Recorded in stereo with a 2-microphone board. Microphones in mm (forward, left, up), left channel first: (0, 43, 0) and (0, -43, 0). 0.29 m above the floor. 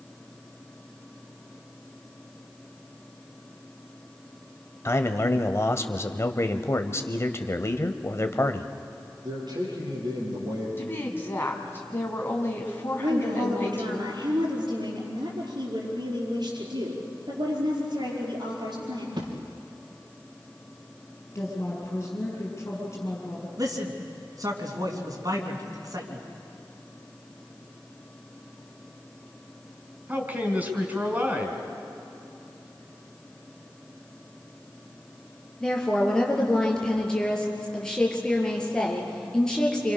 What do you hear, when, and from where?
4.8 s a man speaking: 35° left (ahead or behind), 1.1 m
9.2 s a man speaking: 60° right (ahead or behind), 8.5 m
10.8 s a woman speaking: 30° left (ahead or behind), 3 m
13.0 s a woman speaking: 75° right (ahead or behind), 5 m
19.2 s a thud: 80° right, 4 m
21.4 s a woman speaking: 35° left (ahead or behind), 7.5 m
23.6 s a man speaking: 50° right (ahead or behind), 3 m
30.1 s a man speaking: 20° right (ahead or behind), 3 m
35.6 s a woman speaking: 10° left (ahead or behind), 4.5 m